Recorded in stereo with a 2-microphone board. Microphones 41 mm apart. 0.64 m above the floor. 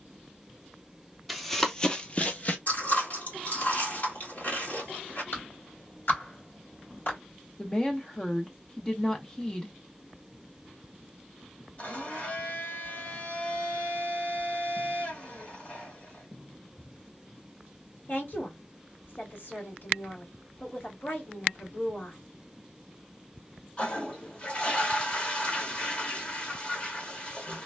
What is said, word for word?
The man heard, he did not heed. Thank you, said the servant demurely, but with a brightening of her blue eye.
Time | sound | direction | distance
1.3 | running footsteps | centre (ahead or behind) | 0.7 m
2.7 | chewing | 50° left (ahead or behind) | 1.6 m
5.3 | a clap | 65° left (ahead or behind) | 1.8 m
7.6 | a woman speaking | 20° left (ahead or behind) | 0.5 m
11.8 | a blender | 35° left (ahead or behind) | 1.6 m
18.1 | a woman speaking | 60° left (ahead or behind) | 2 m
23.8 | a toilet flushing | 30° left (ahead or behind) | 1.2 m